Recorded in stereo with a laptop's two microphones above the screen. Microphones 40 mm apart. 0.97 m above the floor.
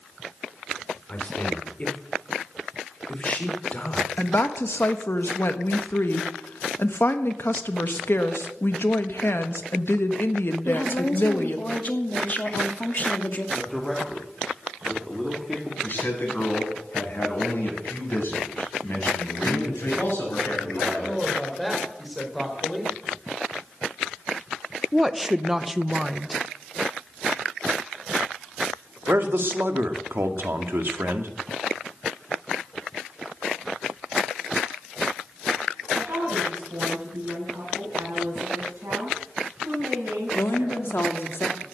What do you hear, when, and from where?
1.1 s a man speaking: 35° left (ahead or behind), 4 m
4.2 s a woman speaking: 60° left (ahead or behind), 1.3 m
10.7 s a woman speaking: 40° left (ahead or behind), 2.5 m
13.6 s a man speaking: 5° left (ahead or behind), 2.5 m
15.8 s a man speaking: 55° left (ahead or behind), 7 m
19.4 s a man speaking: 85° left, 7 m
20.8 s a woman speaking: centre (ahead or behind), 3.5 m
24.9 s a woman speaking: 15° right (ahead or behind), 0.8 m
29.1 s a man speaking: 60° right (ahead or behind), 1.8 m
36.0 s a woman speaking: 75° right (ahead or behind), 6.5 m
40.4 s a woman speaking: 70° left (ahead or behind), 1.9 m